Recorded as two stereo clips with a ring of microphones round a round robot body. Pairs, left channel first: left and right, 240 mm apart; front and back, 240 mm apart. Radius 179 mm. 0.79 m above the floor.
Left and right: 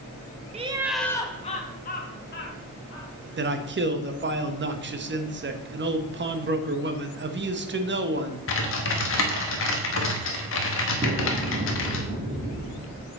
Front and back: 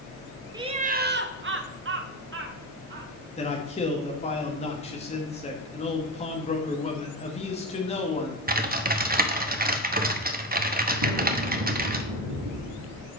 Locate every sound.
0.5 s laughter: 120° right, 0.8 m; by 3.1 s 135° left, 2.5 m
3.4 s a man speaking: 60° right, 1.3 m
8.5 s typing on a keyboard: 125° left, 1.1 m
11.0 s an explosion: 165° right, 1.5 m